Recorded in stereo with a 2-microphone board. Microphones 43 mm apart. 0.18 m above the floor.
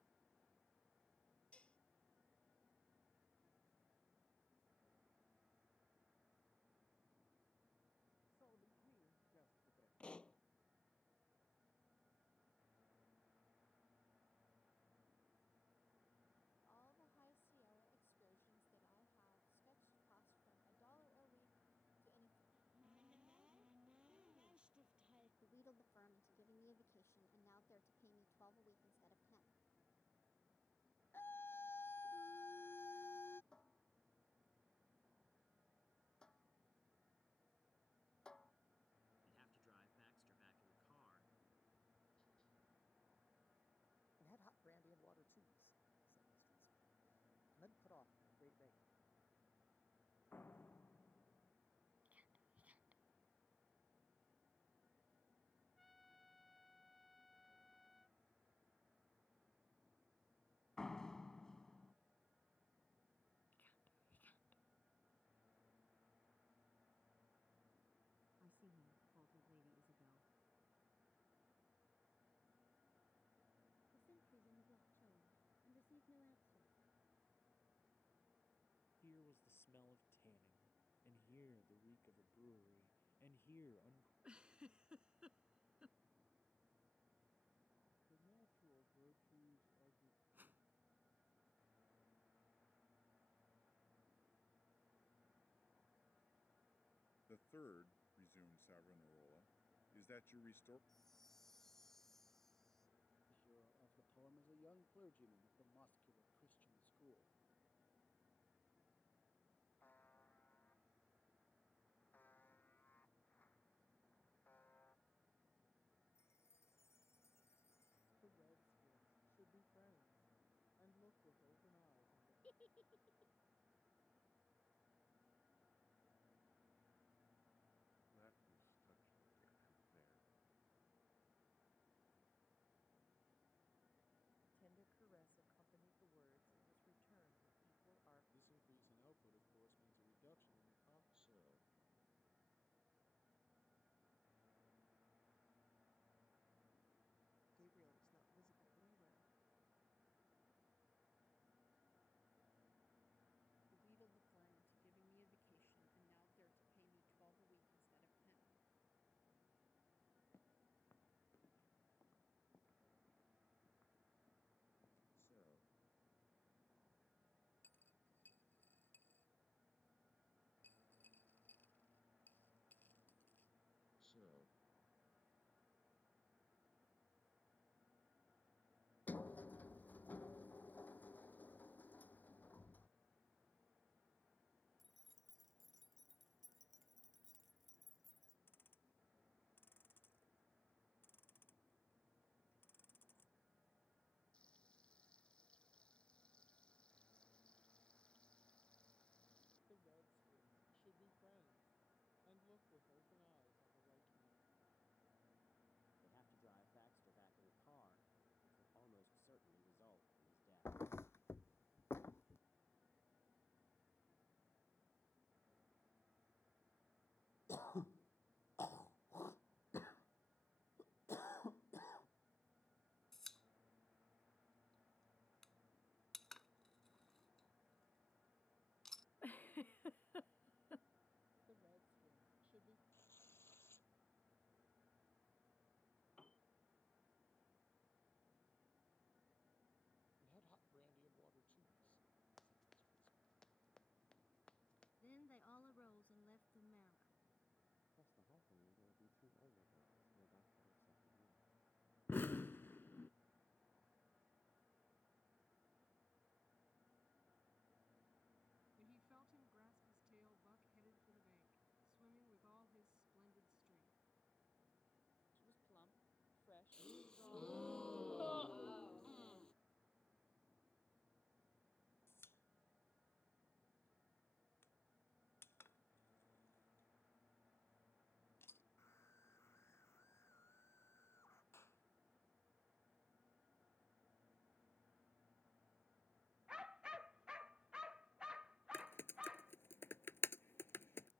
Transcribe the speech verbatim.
Solomon clear. Just the best. All the High Sierra excursions that I have sketched cost from a dollar a week to anything. I wheedled the firm into giving me a vacation, and now they're to pay me twelve a week instead of ten. You'd have to drive Baxter back in the car. And had hot brandy and water too, said Mister Eastman. And then put off in a great rate. I see him, faltered Lady Isabel. The sentries on the block told and received no answer. Here was the smell of tanning, and here the reek of a brewery, and here un- the natural virtues of the The third, resumed Savonarola, is that you restore... The hero of the poem is a young clergyman of the muscular Christian school. The Redskins should be friends and look with open eyes on them. That was touching there. Tender caress accompanied the words and was returned with equal art. This increase in output, of course, means a reduction in the cost cell. Gabriel was not visible anywhere. I wheedled the firm into giving me a vacation, and now they're to pay me twelve a week instead of ten. So, so, the Redskins should be friends and look with open eyes on the right man. They'd have to drive Baxter back in the car, which would almost certainly result in his death. The Redskins should be... We had hot brandy and water too. Then they all arose and left America. Plus the whole thing was going to be too over to go back to the second year. When he felt him grasp his tail, Buck headed for the bank, swimming with all his splendid strength. She was plump, fresh, oh.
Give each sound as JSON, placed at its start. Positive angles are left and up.
{"t": 1.5, "sound": "dishes clattering", "side_deg": 25}
{"t": 8.3, "sound": "a man speaking", "side_deg": 70}
{"t": 10.0, "sound": "a pop", "side_deg": 25}
{"t": 16.6, "sound": "a woman speaking", "side_deg": 55}
{"t": 22.5, "sound": "a cupboard door", "side_deg": -25}
{"t": 25.4, "sound": "a woman speaking", "side_deg": 80}
{"t": 31.1, "sound": "a scream", "side_deg": 55}
{"t": 33.5, "sound": "a cupboard door", "side_deg": 20}
{"t": 39.2, "sound": "a man speaking", "side_deg": 0}
{"t": 41.5, "sound": "tapping", "side_deg": 20}
{"t": 44.2, "sound": "a man speaking", "side_deg": 50}
{"t": 50.3, "sound": "a door slam", "side_deg": 50}
{"t": 52.0, "sound": "whispering", "side_deg": -35}
{"t": 55.8, "sound": "a trumpet", "side_deg": 0}
{"t": 60.8, "sound": "a door slam", "side_deg": 15}
{"t": 63.5, "sound": "whispering", "side_deg": 45}
{"t": 68.4, "sound": "a woman speaking", "side_deg": -40}
{"t": 73.9, "sound": "a woman speaking", "side_deg": 55}
{"t": 79.0, "sound": "a man speaking", "side_deg": 65}
{"t": 84.2, "sound": "a giggle", "side_deg": -25}
{"t": 88.1, "sound": "a man speaking", "side_deg": 45}
{"t": 90.3, "sound": "a whoosh", "side_deg": -50}
{"t": 97.3, "sound": "a man speaking", "side_deg": 60}
{"t": 100.9, "sound": "a chime", "side_deg": 10}
{"t": 103.3, "sound": "a man speaking", "side_deg": 35}
{"t": 109.8, "sound": "a buzzer", "side_deg": 45}
{"t": 116.2, "sound": "a chime", "side_deg": 85}
{"t": 118.2, "sound": "a woman speaking", "side_deg": 60}
{"t": 122.4, "sound": "a giggle", "side_deg": 30}
{"t": 128.1, "sound": "a man speaking", "side_deg": 75}
{"t": 134.4, "sound": "a woman speaking", "side_deg": 40}
{"t": 138.3, "sound": "a man speaking", "side_deg": 60}
{"t": 141.1, "sound": "a man speaking", "side_deg": -15}
{"t": 147.6, "sound": "a woman speaking", "side_deg": 20}
{"t": 153.7, "sound": "a woman speaking", "side_deg": 55}
{"t": 160.3, "sound": "footsteps", "side_deg": 70}
{"t": 165.2, "sound": "a man speaking", "side_deg": 60}
{"t": 167.6, "sound": "a dropped coin", "side_deg": 45}
{"t": 174.0, "sound": "a man speaking", "side_deg": 10}
{"t": 179.1, "sound": "a sliding door", "side_deg": 45}
{"t": 184.8, "sound": "keys jangling", "side_deg": 0}
{"t": 188.5, "sound": "ticking", "side_deg": 50}
{"t": 194.3, "sound": "frying", "side_deg": 25}
{"t": 199.7, "sound": "a woman speaking", "side_deg": 15}
{"t": 206.0, "sound": "a man speaking", "side_deg": 70}
{"t": 210.7, "sound": "a thud", "side_deg": 75}
{"t": 217.5, "sound": "throat clearing", "side_deg": 75}
{"t": 223.1, "sound": "a pop", "side_deg": 10}
{"t": 229.2, "sound": "a giggle", "side_deg": 45}
{"t": 231.5, "sound": "a woman speaking", "side_deg": -30}
{"t": 232.9, "sound": "tearing paper", "side_deg": 65}
{"t": 236.2, "sound": "a piano", "side_deg": 20}
{"t": 240.2, "sound": "a man speaking", "side_deg": 30}
{"t": 242.4, "sound": "running footsteps", "side_deg": 0}
{"t": 245.0, "sound": "a woman speaking", "side_deg": 40}
{"t": 247.9, "sound": "a man speaking", "side_deg": 60}
{"t": 252.1, "sound": "an explosion", "side_deg": 55}
{"t": 258.8, "sound": "a woman speaking", "side_deg": -20}
{"t": 265.4, "sound": "a woman speaking", "side_deg": 45}
{"t": 266.7, "sound": "a gasp", "side_deg": 20}
{"t": 272.1, "sound": "a pop", "side_deg": 65}
{"t": 278.8, "sound": "a scream", "side_deg": 80}
{"t": 281.5, "sound": "a clap", "side_deg": 80}
{"t": 286.5, "sound": "a dog barking", "side_deg": -20}
{"t": 288.7, "sound": "typing on a keyboard", "side_deg": 60}